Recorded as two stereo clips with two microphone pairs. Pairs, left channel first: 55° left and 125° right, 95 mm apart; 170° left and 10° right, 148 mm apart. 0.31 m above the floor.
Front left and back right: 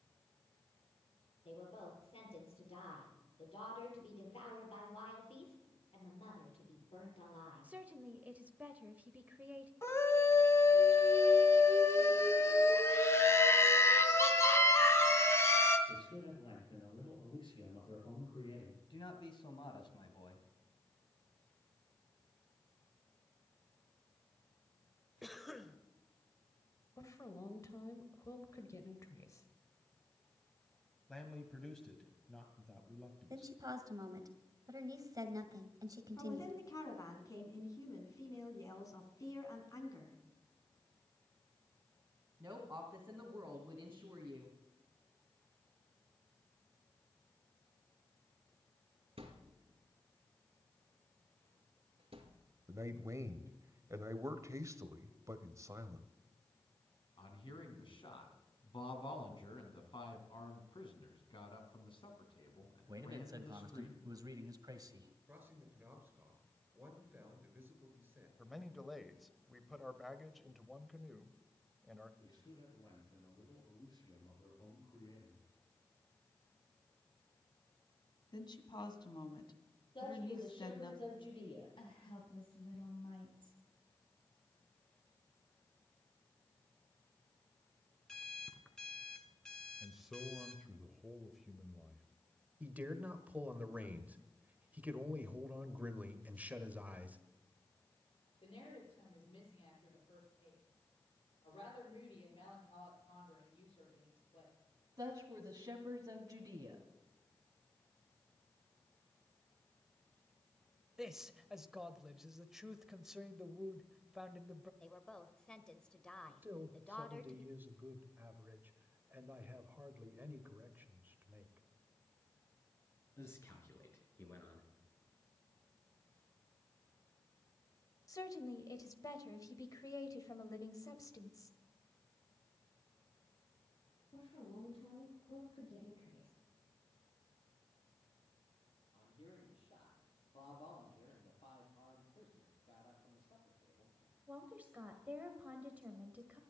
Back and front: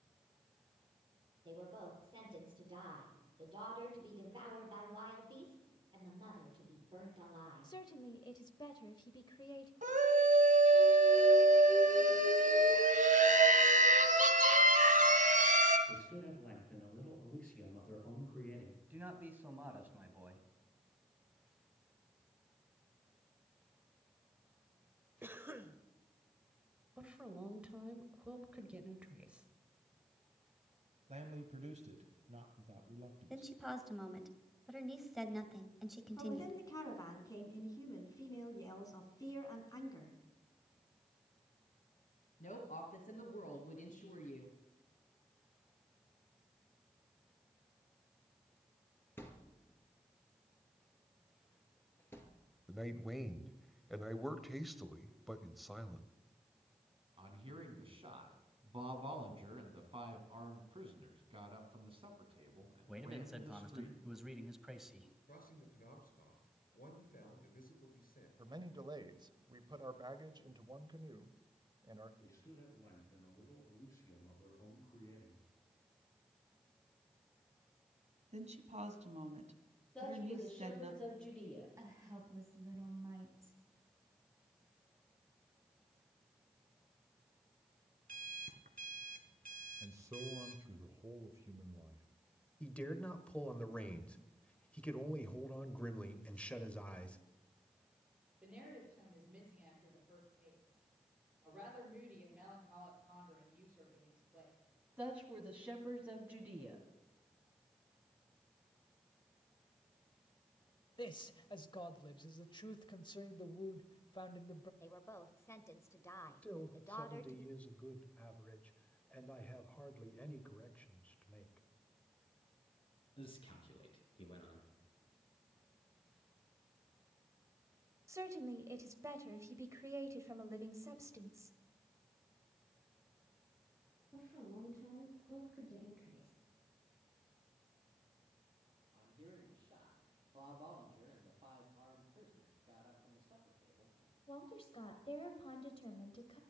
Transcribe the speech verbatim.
They were both sentenced to die, the daughter to be devoured by a wild beast, and the mother to be burnt alive. Certainly it is better if he be created. They stood at length in a little elysium of their own creating. Do not be so modest, my boy. But for a long time, Quilp could get no trace. Lanley produced it, not without reluctance. Then she paused a moment, but her niece said nothing, and she continued. From within the caravan came inhuman female yells of fear and anger. No office in the world would insure you. The night waned, and I worked hastily, but in silence. On hearing the shot, Bob Ollinger and the five armed prisoners got up from the supper table. Wait a minute, said Coniston, who was reading his précis. Crossing the Penobscot, one found a visible descent. For many delays, we put our baggage into one canoe, and our... They stood at length in a little elysium of their own creating. Then she paused a moment. Such were the shepherds of Judea. A helpless little mite. And so on through the whole of human life. He dared not pull on the reins. He could only hold on grimly and shut his eyes. The narrative tone is missing after the first page. A rather moody and melancholic pondering usurping its place. Such were the shepherds of Judea. This, as God lives, is the truth concerning the wound found in the... They were both sentenced to die. Still, the daughter seventy to... is a good average, and I have hardly any corrections to make. Let us calculate, he went on. Certainly it is better if he be created from a living substance. But for a long time, Quilp could get no trace. On hearing the shot, Bob Ollinger and the five armed prisoners got up from the supper table. Walter Scott thereupon determined to cut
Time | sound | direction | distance
1.4 | a woman speaking | 45° left | 8 m
7.6 | a woman speaking | 170° right | 1.0 m
9.8 | a scream | 5° right | 2.5 m
15.9 | a man speaking | 85° left | 7.5 m
18.9 | a man speaking | 65° left | 2.5 m
25.2 | a cough | 45° right | 0.9 m
27.0 | a woman speaking | 60° left | 1.6 m
31.1 | a man speaking | 30° right | 1.6 m
33.3 | a woman speaking | 100° right | 1.9 m
36.2 | a woman speaking | 105° left | 3.5 m
42.4 | a woman speaking | 175° left | 2 m
49.2 | a thud | 115° right | 2.5 m
52.7 | a man speaking | 100° right | 1.1 m
57.2 | a man speaking | 35° left | 3.5 m
62.9 | a man speaking | 95° right | 1.7 m
65.3 | a man speaking | 160° left | 4.5 m
68.4 | a man speaking | 40° right | 1.1 m
72.2 | a man speaking | 100° left | 8 m
78.3 | a woman speaking | 20° left | 2.0 m
80.0 | a woman speaking | 85° left | 9.5 m
81.8 | a woman speaking | 55° left | 2.5 m
88.1 | an alarm clock | 30° right | 1.3 m
89.8 | a man speaking | 45° right | 1.0 m
92.6 | a man speaking | 120° right | 1.3 m
98.4 | a woman speaking | 70° left | 9 m
105.0 | a woman speaking | 85° right | 2 m
111.0 | a man speaking | 155° left | 1.2 m
114.8 | a woman speaking | 130° left | 1.1 m
116.4 | a man speaking | 120° right | 1.3 m
123.2 | a man speaking | 120° left | 4 m
128.1 | a woman speaking | 45° left | 1.5 m
134.1 | a woman speaking | 80° left | 6 m
138.9 | a man speaking | 45° left | 7.5 m
144.3 | a woman speaking | 175° left | 1.8 m